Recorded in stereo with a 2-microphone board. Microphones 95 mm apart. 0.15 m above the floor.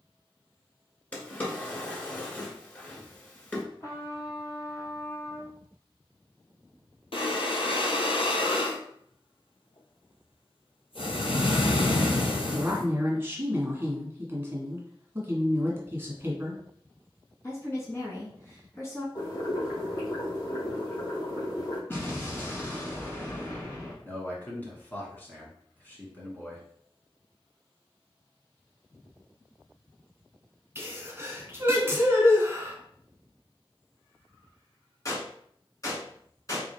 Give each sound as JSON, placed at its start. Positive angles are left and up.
{"t": 1.1, "sound": "a drawer", "side_deg": 15, "distance_m": 1.2}
{"t": 3.8, "sound": "a trumpet", "side_deg": 35, "distance_m": 1.1}
{"t": 7.1, "sound": "breathing", "side_deg": 70, "distance_m": 0.7}
{"t": 12.5, "sound": "a woman speaking", "side_deg": -25, "distance_m": 1.2}
{"t": 17.4, "sound": "a woman speaking", "side_deg": 30, "distance_m": 1.1}
{"t": 19.1, "sound": "boiling", "side_deg": 45, "distance_m": 2.0}
{"t": 21.9, "sound": "an explosion", "side_deg": 25, "distance_m": 1.2}
{"t": 24.1, "sound": "a man speaking", "side_deg": 20, "distance_m": 1.4}
{"t": 30.8, "sound": "a sneeze", "side_deg": -25, "distance_m": 1.4}
{"t": 35.0, "sound": "a gunshot", "side_deg": 35, "distance_m": 1.6}